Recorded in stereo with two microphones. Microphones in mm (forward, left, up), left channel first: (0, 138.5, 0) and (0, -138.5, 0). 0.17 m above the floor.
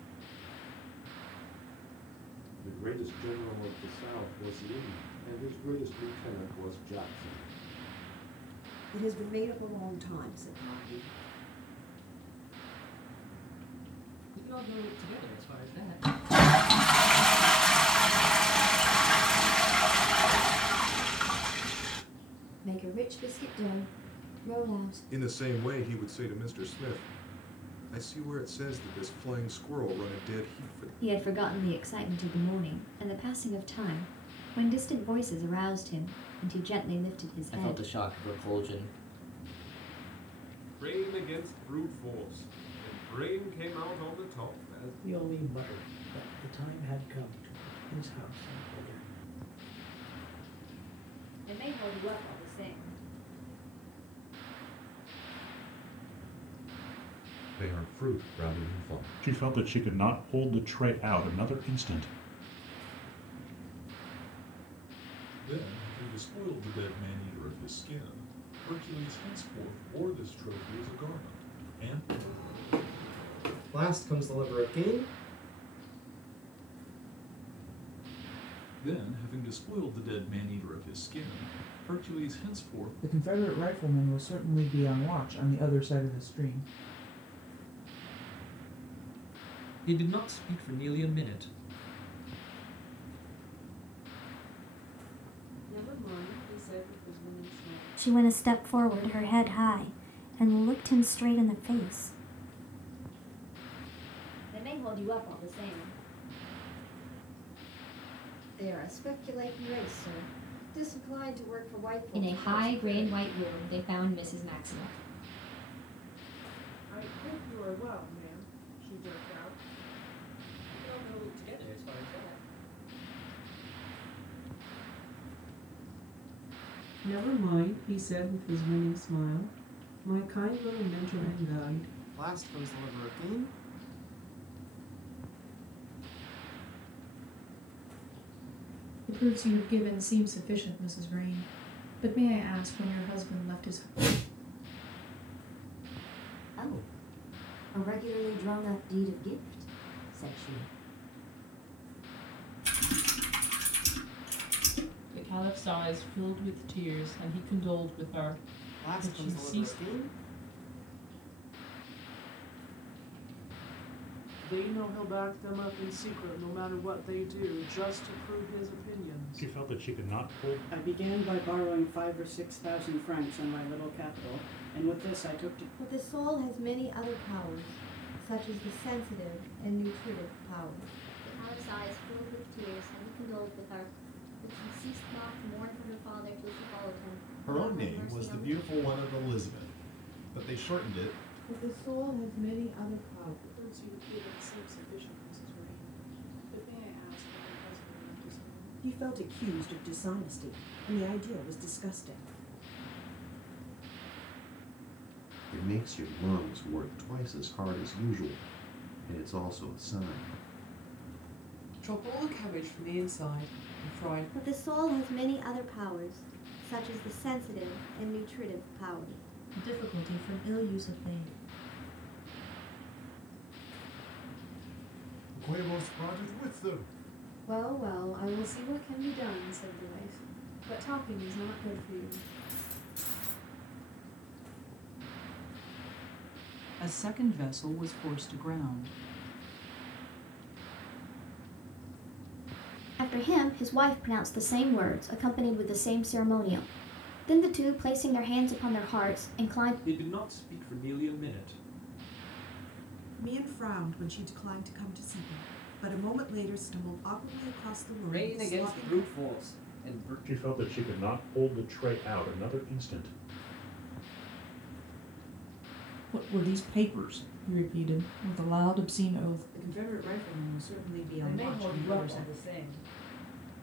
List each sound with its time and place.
2.6 s a man speaking: 10° right (ahead or behind), 3 m
8.9 s a woman speaking: 40° right (ahead or behind), 1.9 m
14.3 s a man speaking: 45° right (ahead or behind), 2 m
16.0 s a toilet flushing: 5° left (ahead or behind), 0.6 m
22.6 s a woman speaking: 15° left (ahead or behind), 3 m
25.1 s a man speaking: centre (ahead or behind), 1.6 m
31.0 s a woman speaking: 25° left (ahead or behind), 1.1 m
37.5 s a man speaking: 20° left (ahead or behind), 1.1 m
40.8 s a man speaking: 5° left (ahead or behind), 1.8 m
45.0 s a man speaking: 5° right (ahead or behind), 4 m
51.5 s a woman speaking: 25° right (ahead or behind), 4 m
57.6 s a man speaking: 5° left (ahead or behind), 2.5 m
59.2 s a man speaking: 25° right (ahead or behind), 1.1 m
65.4 s a man speaking: 20° right (ahead or behind), 5 m
72.1 s footsteps: 60° right (ahead or behind), 1.0 m; by 73.6 s 85° right, 1.7 m
73.7 s a man speaking: 5° right (ahead or behind), 2.5 m
78.8 s a man speaking: 5° left (ahead or behind), 1.3 m
83.0 s a woman speaking: 15° left (ahead or behind), 3.5 m
89.9 s a man speaking: 40° left (ahead or behind), 1.3 m
95.7 s a woman speaking: 5° left (ahead or behind), 3.5 m
98.0 s a woman speaking: 10° left (ahead or behind), 1.0 m
104.5 s a woman speaking: centre (ahead or behind), 4 m
108.6 s a woman speaking: centre (ahead or behind), 3.5 m
112.1 s a woman speaking: 15° right (ahead or behind), 1.6 m
116.9 s a woman speaking: 20° right (ahead or behind), 3.5 m
120.7 s a man speaking: 20° right (ahead or behind), 5 m
127.0 s a woman speaking: 45° right (ahead or behind), 3 m
132.2 s a man speaking: 15° right (ahead or behind), 1.5 m
139.1 s a woman speaking: 35° right (ahead or behind), 3 m
144.0 s a whoosh: 15° left (ahead or behind), 4 m
146.6 s a woman speaking: 15° left (ahead or behind), 1.4 m
152.6 s typing on a keyboard: 25° right (ahead or behind), 3.5 m
155.1 s a woman speaking: 20° right (ahead or behind), 5 m
158.8 s a man speaking: 25° left (ahead or behind), 1.1 m
164.4 s a woman speaking: 10° left (ahead or behind), 1.4 m
169.4 s a man speaking: 30° left (ahead or behind), 1.1 m
170.7 s a man speaking: 10° right (ahead or behind), 3 m
175.8 s a woman speaking: 20° left (ahead or behind), 2.5 m
181.2 s a woman speaking: 10° right (ahead or behind), 2 m
187.5 s a man speaking: 25° left (ahead or behind), 1.5 m
191.5 s a woman speaking: 10° left (ahead or behind), 2.5 m
193.4 s a woman speaking: 20° right (ahead or behind), 5 m
198.8 s a woman speaking: 20° right (ahead or behind), 3.5 m
205.5 s a man speaking: 5° right (ahead or behind), 1.4 m
211.8 s a woman speaking: 10° left (ahead or behind), 2.5 m
214.3 s a woman speaking: centre (ahead or behind), 2 m
219.6 s a woman speaking: 30° left (ahead or behind), 1.6 m
225.3 s a man speaking: 15° left (ahead or behind), 1.8 m
227.5 s a woman speaking: 10° left (ahead or behind), 3 m
232.1 s a dropped coin: 20° right (ahead or behind), 4.5 m
236.8 s a woman speaking: centre (ahead or behind), 1.4 m
243.0 s a woman speaking: 25° left (ahead or behind), 1.0 m
249.8 s a man speaking: 10° left (ahead or behind), 2.5 m
253.2 s a woman speaking: 50° right (ahead or behind), 1.6 m
258.1 s a man speaking: 10° left (ahead or behind), 3 m
260.2 s a man speaking: 5° right (ahead or behind), 4 m
266.1 s a woman speaking: 20° right (ahead or behind), 1.0 m
269.5 s a woman speaking: 30° right (ahead or behind), 3 m
271.2 s a woman speaking: 20° left (ahead or behind), 2 m